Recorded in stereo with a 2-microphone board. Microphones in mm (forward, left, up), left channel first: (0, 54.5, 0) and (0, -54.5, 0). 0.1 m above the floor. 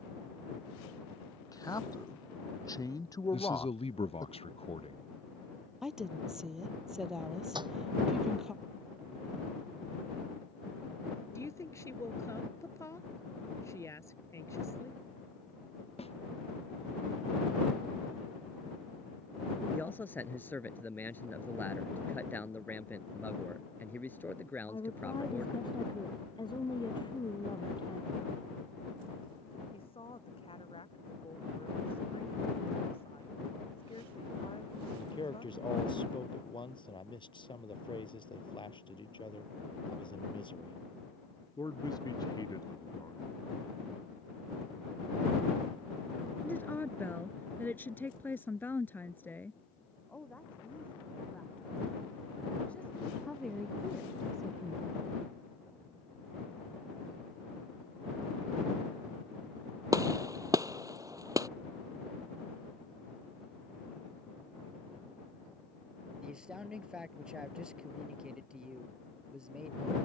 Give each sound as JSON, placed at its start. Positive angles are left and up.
{"t": 1.5, "sound": "a man speaking", "side_deg": 35}
{"t": 3.3, "sound": "a man speaking", "side_deg": 70}
{"t": 5.8, "sound": "a woman speaking", "side_deg": -5}
{"t": 7.5, "sound": "a microwave", "side_deg": -50}
{"t": 11.3, "sound": "a woman speaking", "side_deg": 30}
{"t": 16.0, "sound": "a snare drum", "side_deg": 85}
{"t": 19.7, "sound": "a man speaking", "side_deg": 20}
{"t": 24.7, "sound": "a woman speaking", "side_deg": 50}
{"t": 29.7, "sound": "a woman speaking", "side_deg": 65}
{"t": 34.9, "sound": "a man speaking", "side_deg": 55}
{"t": 41.6, "sound": "a man speaking", "side_deg": 40}
{"t": 46.4, "sound": "a woman speaking", "side_deg": 20}
{"t": 50.1, "sound": "a woman speaking", "side_deg": 15}
{"t": 53.3, "sound": "a woman speaking", "side_deg": 0}
{"t": 59.9, "sound": "a gunshot", "side_deg": -35}
{"t": 66.2, "sound": "a man speaking", "side_deg": -10}